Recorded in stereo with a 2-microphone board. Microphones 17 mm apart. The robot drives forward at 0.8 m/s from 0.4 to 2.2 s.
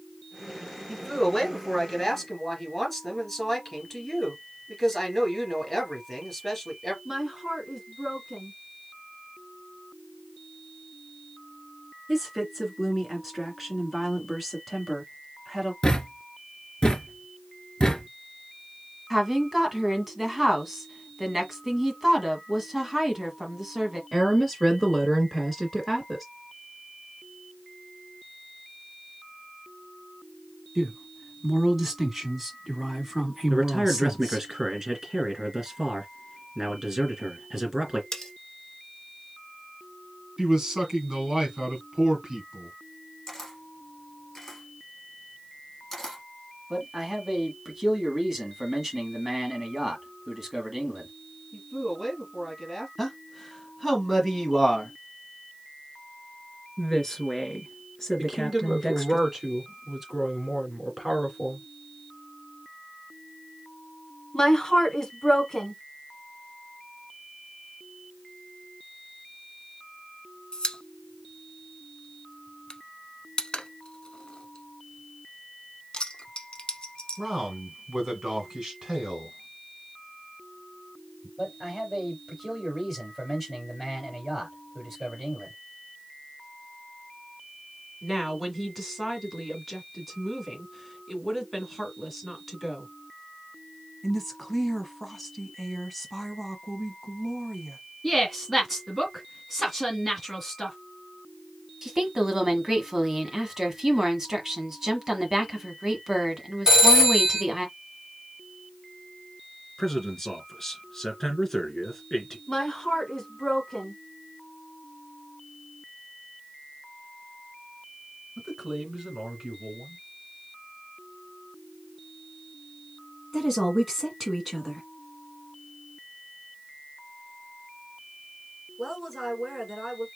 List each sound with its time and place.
0.9 s a man speaking: 10° left (ahead or behind), 2 m
7.0 s a woman speaking: 15° right (ahead or behind), 2 m
12.1 s a woman speaking: 10° right (ahead or behind), 2 m
15.8 s a thud: 40° left (ahead or behind), 1.1 m
19.1 s a woman speaking: 15° right (ahead or behind), 1.3 m
24.1 s a woman speaking: 5° left (ahead or behind), 1.6 m
30.8 s a man speaking: 10° right (ahead or behind), 1.7 m
33.5 s a man speaking: 30° right (ahead or behind), 3 m
38.1 s cutlery clinking: 30° left (ahead or behind), 1.5 m
40.4 s a man speaking: 40° right (ahead or behind), 1.8 m
43.3 s a camera shutter: 10° left (ahead or behind), 2.5 m
46.7 s a man speaking: 15° right (ahead or behind), 1.6 m
51.5 s a man speaking: 10° left (ahead or behind), 2.5 m
53.0 s a man speaking: 5° right (ahead or behind), 1.1 m
56.8 s a woman speaking: 15° left (ahead or behind), 2.5 m
58.2 s a woman speaking: 15° right (ahead or behind), 2.5 m
64.3 s a woman speaking: 30° left (ahead or behind), 1.6 m
70.5 s a pop: 55° left (ahead or behind), 0.5 m
77.2 s a man speaking: 30° right (ahead or behind), 1.9 m
81.4 s a man speaking: 15° right (ahead or behind), 3 m
88.0 s a woman speaking: centre (ahead or behind), 2 m
94.0 s a woman speaking: 5° left (ahead or behind), 1.1 m
98.0 s a woman speaking: 5° right (ahead or behind), 1.8 m
101.8 s a woman speaking: 25° right (ahead or behind), 1.5 m
106.7 s a phone ringing: 25° right (ahead or behind), 3 m
109.8 s a man speaking: 15° left (ahead or behind), 2.5 m
112.5 s a woman speaking: 15° left (ahead or behind), 1.9 m
118.4 s a man speaking: 30° right (ahead or behind), 2 m
123.3 s a woman speaking: 10° right (ahead or behind), 1.5 m
128.8 s a woman speaking: 5° left (ahead or behind), 2 m